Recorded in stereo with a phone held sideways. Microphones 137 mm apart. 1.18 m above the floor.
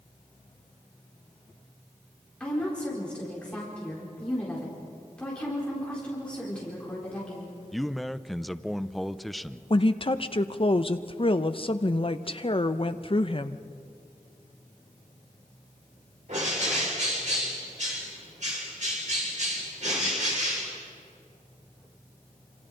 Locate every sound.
2.4 s a woman speaking: 10° left (ahead or behind), 4 m
7.7 s a man speaking: centre (ahead or behind), 0.5 m
9.7 s a woman speaking: 40° left (ahead or behind), 0.6 m
16.3 s a bird: 65° right (ahead or behind), 4 m